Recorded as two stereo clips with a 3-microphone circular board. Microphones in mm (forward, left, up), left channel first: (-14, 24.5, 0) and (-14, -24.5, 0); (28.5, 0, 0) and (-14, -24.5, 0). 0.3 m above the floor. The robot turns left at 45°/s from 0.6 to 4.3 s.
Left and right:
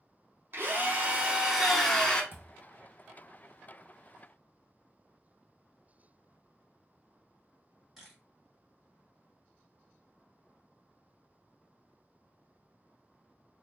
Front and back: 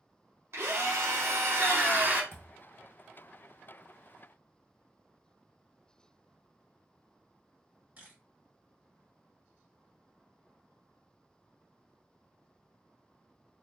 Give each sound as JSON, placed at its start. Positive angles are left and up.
{"t": 0.5, "sound": "a drill", "azimuth_deg": -125, "distance_m": 0.9}
{"t": 2.3, "sound": "a thud", "azimuth_deg": -130, "distance_m": 1.4}
{"t": 8.0, "sound": "a camera shutter", "azimuth_deg": -175, "distance_m": 1.7}